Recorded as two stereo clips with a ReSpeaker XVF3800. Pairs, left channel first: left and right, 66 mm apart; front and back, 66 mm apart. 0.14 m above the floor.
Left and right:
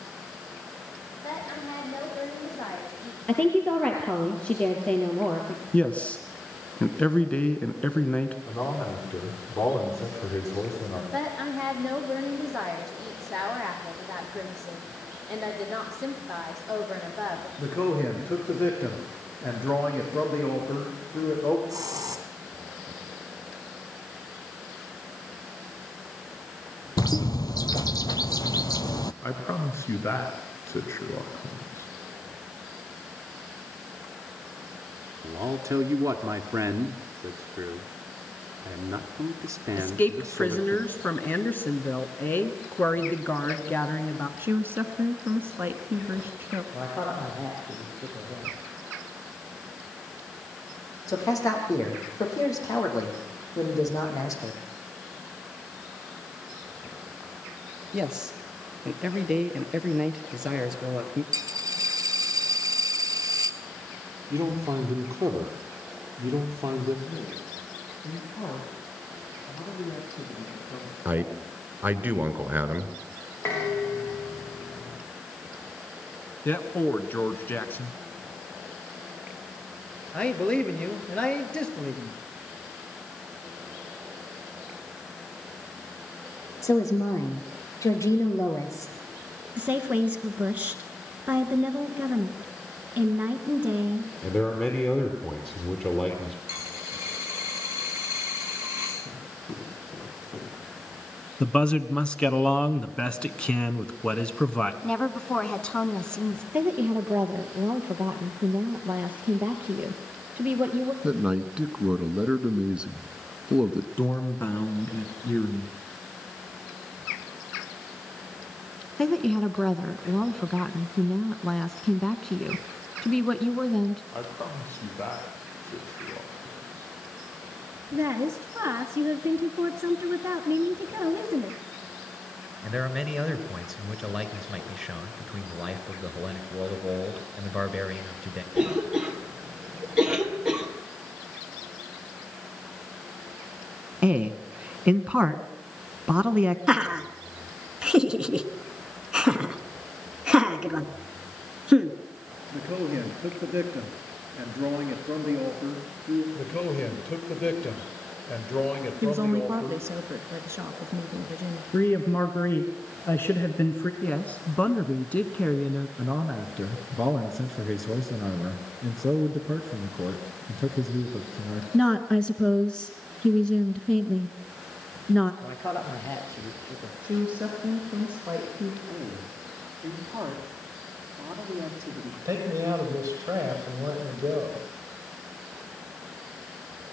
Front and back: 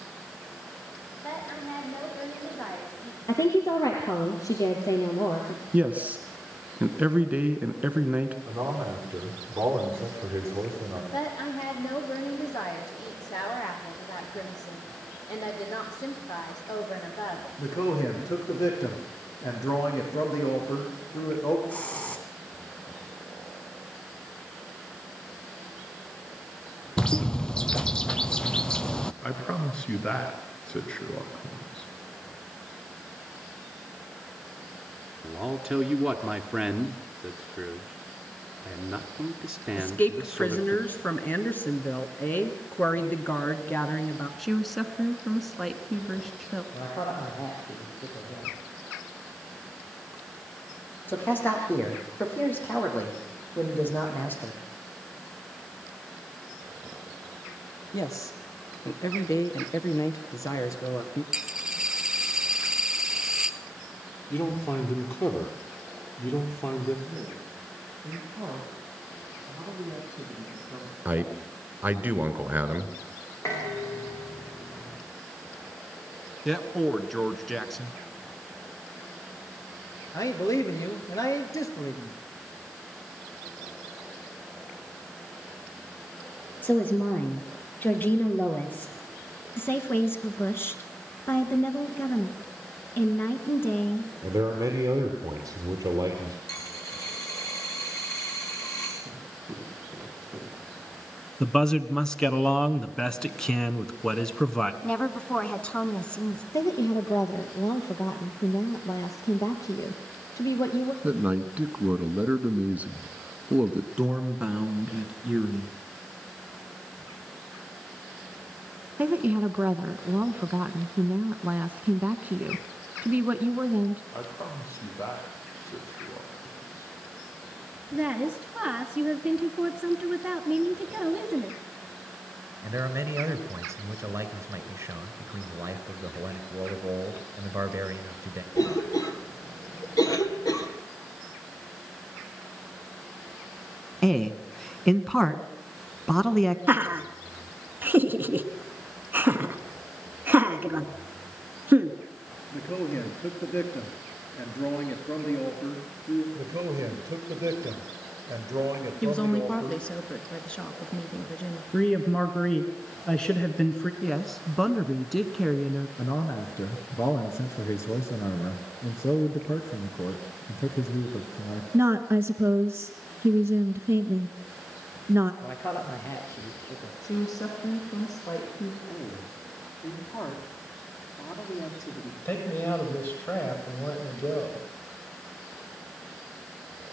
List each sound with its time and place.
1.2 s a woman speaking: 65° left, 7.5 m
3.3 s a woman speaking: 20° left, 2.5 m
5.7 s a man speaking: 140° left, 1.2 m
8.5 s a man speaking: 130° left, 9 m
11.1 s a woman speaking: 5° left, 5.5 m
17.6 s a man speaking: 25° left, 6 m
21.7 s a hiss: 65° right, 3 m
27.0 s a bird: 75° left, 0.6 m
29.2 s a man speaking: 70° left, 2 m
35.2 s a man speaking: 95° right, 1.5 m
39.8 s a woman speaking: 45° left, 1.8 m
44.4 s a woman speaking: 85° right, 1.5 m
46.7 s a man speaking: 10° left, 6.5 m
51.1 s a man speaking: 60° left, 6.5 m
57.9 s a man speaking: 15° right, 2 m
61.3 s a dropped coin: 100° right, 1.2 m
64.3 s a man speaking: 50° right, 3.5 m
67.1 s a man speaking: 110° left, 7.5 m
71.0 s a man speaking: 135° right, 1.6 m
73.5 s dishes clattering: 35° left, 7.5 m
76.5 s a man speaking: 85° left, 1.5 m
80.1 s a man speaking: 15° left, 3 m
86.6 s a woman speaking: 60° left, 3 m
89.6 s a woman speaking: 35° right, 2.0 m
94.2 s a man speaking: 150° left, 3 m
96.5 s a dropped coin: 30° right, 6.5 m
99.0 s footsteps: 110° left, 8 m; by 100.9 s 95° left, 7.5 m
101.4 s a man speaking: 55° left, 1.2 m
104.8 s a woman speaking: 40° left, 1.1 m
106.5 s a woman speaking: 30° right, 3 m
111.0 s a man speaking: 145° right, 1.1 m
114.0 s a man speaking: 115° left, 1.8 m
119.0 s a woman speaking: 165° left, 1.1 m
124.1 s a man speaking: 30° left, 5 m
127.9 s a woman speaking: 100° right, 1.4 m
132.6 s a man speaking: 175° right, 2 m
138.5 s a cough: 15° right, 3 m
144.0 s a man speaking: 75° right, 1.1 m
146.7 s laughter: 160° right, 1.3 m
152.5 s a man speaking: 45° right, 2.5 m
156.3 s a man speaking: 150° left, 3.5 m
159.0 s a woman speaking: 65° right, 1.6 m
161.7 s a man speaking: 70° left, 1.6 m
164.0 s a woman speaking: 85° left, 1.1 m
166.0 s a man speaking: straight ahead, 1.9 m
171.7 s a woman speaking: 160° left, 1.2 m
175.4 s a man speaking: 45° left, 3.5 m
177.0 s a woman speaking: 25° right, 7.5 m
178.9 s a man speaking: 35° right, 5.5 m
182.2 s a man speaking: 45° right, 6 m